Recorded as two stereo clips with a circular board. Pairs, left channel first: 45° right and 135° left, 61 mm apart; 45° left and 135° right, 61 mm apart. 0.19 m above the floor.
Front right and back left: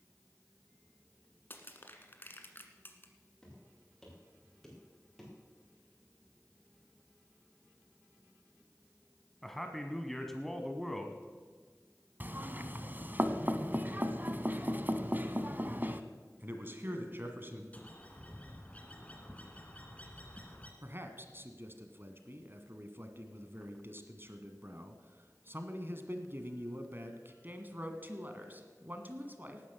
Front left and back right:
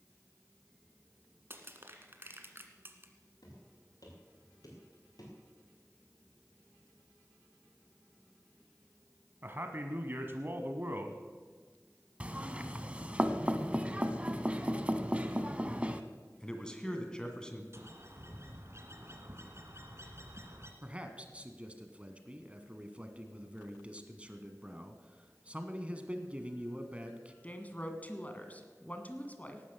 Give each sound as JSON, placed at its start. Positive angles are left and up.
{"t": 1.5, "sound": "crushing", "azimuth_deg": -90, "distance_m": 1.5}
{"t": 3.4, "sound": "footsteps", "azimuth_deg": 35, "distance_m": 6.5}
{"t": 9.4, "sound": "a man speaking", "azimuth_deg": -130, "distance_m": 1.2}
{"t": 12.2, "sound": "knocking", "azimuth_deg": 165, "distance_m": 0.8}
{"t": 16.4, "sound": "a man speaking", "azimuth_deg": 115, "distance_m": 2.0}
{"t": 17.7, "sound": "a bird", "azimuth_deg": -105, "distance_m": 1.9}
{"t": 20.8, "sound": "a man speaking", "azimuth_deg": 165, "distance_m": 1.5}
{"t": 27.4, "sound": "a woman speaking", "azimuth_deg": 95, "distance_m": 1.6}